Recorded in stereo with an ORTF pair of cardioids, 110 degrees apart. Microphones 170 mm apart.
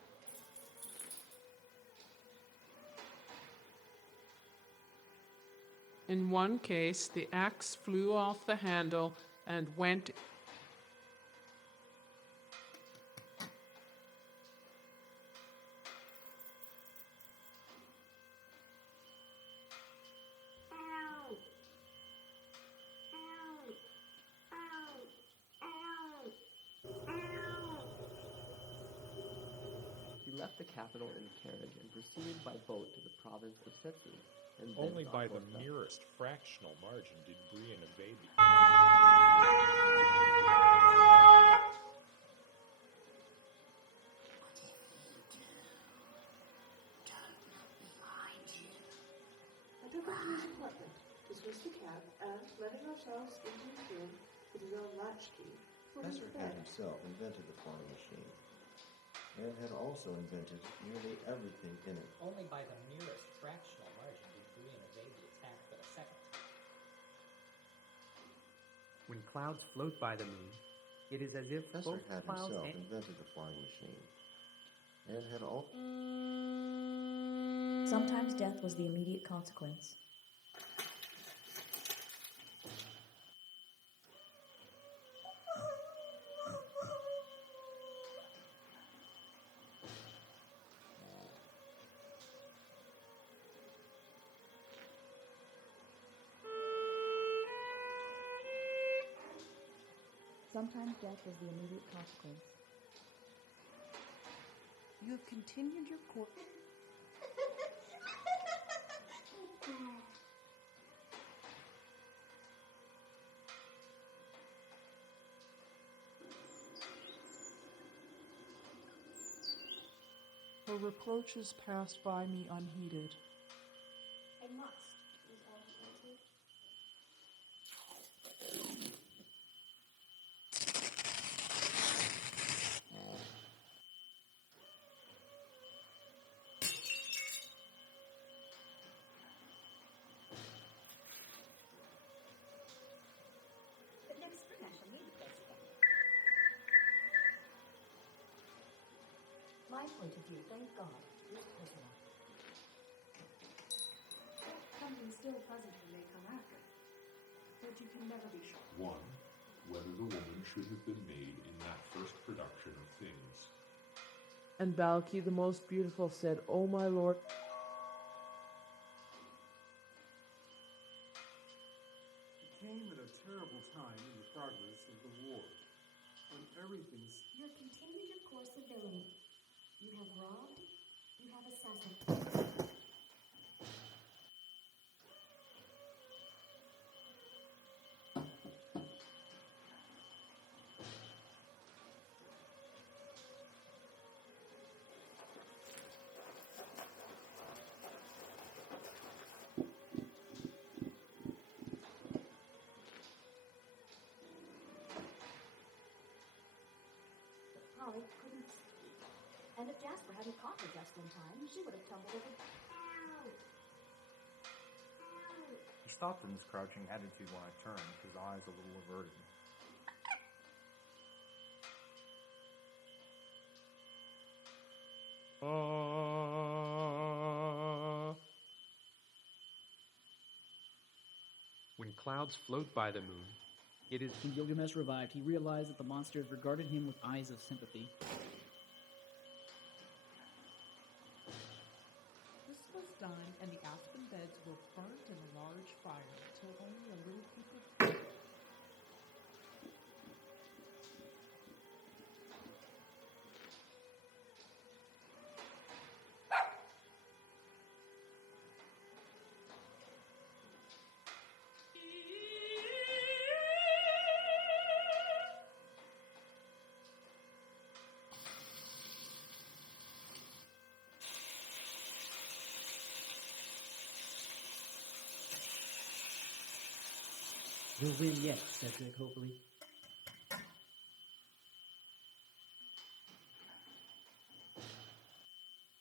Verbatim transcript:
In one case, the axe flew off the handle and went He left the capital in a carriage and proceeded by boat to the province of Setsu. And only by the merest fractional margin did Brian evade the... What if you do? Don't look behind you. I took her to his apartment, dismissed the cab, and, letting ourselves into his room with his own latchkey, Professor had himself invented the quantum machine, and had also invented nearly everything in it. Only by the merest fractional margin did Brian evade the attack for a second. When clouds float by the moon, it is as if Professor both had clouds himself and invented the flying machine, and had all. Sometimes death was the immediate consequence. Sometimes death was the immediate consequence. You have continued your course. Her reproaches passed by me unheeded. I must, was all he answered. My point of view, thank God, is personal. Something still pleasanter may come after, but you can never be sure. One, whether the woman should have been made in that first production of things. And Balki the most beautiful said, "O my Lord." It came at a terrible time in the progress of the war, when everything's... You have continued your course of villainy. You have robbed, you have assassinated. Polly couldn't speak. And if Jasper hadn't caught her just in time, she would have tumbled over. He stopped in his crouching attitude when I turned, his eyes a little averted. Uh... When clouds float by the moon, it is... When Gilgamesh revived, he realized that the monsters regarded him with eyes of sympathy. This was done, and the aspen beds were burnt in a large fire until only a little heap of... You'll win yet, Cedric, hopefully.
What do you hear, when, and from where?
0.3 s keys jangling: 5° right, 4 m; by 1.4 s straight ahead, 5 m
6.1 s a woman speaking: straight ahead, 0.8 m
12.7 s a zipper: 25° left, 0.8 m
16.1 s keys jangling: 15° right, 1.9 m
20.6 s a cat meowing: straight ahead, 3 m
26.8 s a bird: 20° left, 9.5 m
30.3 s a man speaking: 5° left, 1.9 m
34.8 s a man speaking: 45° right, 0.9 m
38.4 s a siren: 40° right, 3 m
44.4 s whispering: 25° right, 1.5 m
49.8 s a woman speaking: 25° right, 6 m
56.0 s a man speaking: 45° left, 2.5 m
62.2 s a man speaking: 40° right, 5 m
69.1 s a man speaking: 15° right, 1.2 m
71.7 s a man speaking: 25° right, 1.7 m
75.7 s a violin: 30° left, 0.6 m
77.9 s a woman speaking: 50° left, 1.5 m
80.5 s crumpling: 25° left, 8.5 m
85.2 s crying: 20° left, 4 m
91.0 s a squeak: 35° left, 2 m
96.4 s a violin: 10° right, 1.7 m
99.2 s a clunk: 55° right, 4 m
100.5 s a woman speaking: 35° right, 0.7 m
105.0 s a woman speaking: 65° left, 0.8 m
106.4 s laughter: 5° left, 4 m
109.3 s a child speaking: 10° left, 5 m
116.2 s a bird: 20° left, 9 m
120.7 s a woman speaking: 30° right, 1.0 m
124.4 s a woman speaking: 50° left, 5.5 m
127.7 s tape being pulled: 35° right, 2.5 m
130.5 s tearing paper: 55° left, 0.5 m
132.9 s a squeak: 35° left, 2 m
136.6 s dishes clattering: 60° left, 5 m
140.8 s an explosion: 10° right, 2.5 m
144.1 s a woman speaking: 15° left, 8.5 m
145.8 s an alarm: 45° left, 0.9 m
149.7 s a woman speaking: 30° left, 8.5 m
153.1 s a bell: 50° left, 1.8 m
154.8 s a woman speaking: 55° left, 4.5 m
158.7 s a man speaking: 45° left, 4 m
164.6 s a woman speaking: straight ahead, 0.5 m
167.2 s a chime: 45° left, 1.7 m
172.4 s a man speaking: 15° right, 3.5 m
177.3 s a woman speaking: 70° right, 7.5 m
182.0 s crumpling: 20° right, 1.0 m
188.2 s tapping: 30° left, 2.5 m
194.9 s running footsteps: 60° left, 6 m
199.6 s tapping: 40° right, 0.5 m
204.2 s a sliding door: 20° right, 4.5 m
207.5 s a woman speaking: 5° right, 5.5 m
212.6 s a cat meowing: 55° left, 4.5 m
215.8 s a man speaking: 15° left, 1.4 m
219.9 s a bird: 30° right, 0.7 m
225.4 s singing: 5° left, 0.6 m
231.8 s a man speaking: 5° left, 0.8 m
234.2 s a man speaking: 40° left, 0.5 m
238.0 s a gunshot: 50° right, 2.5 m
242.5 s a woman speaking: 65° left, 1.5 m
247.8 s a door slam: 20° right, 3 m
249.6 s tapping: 30° left, 3.5 m
256.3 s a dog barking: straight ahead, 4.5 m
261.8 s singing: 50° left, 3 m
268.1 s frying: 5° left, 8 m
271.0 s frying: 40° left, 6 m
277.8 s a man speaking: 65° right, 1.0 m
279.6 s a zipper: 20° left, 9.5 m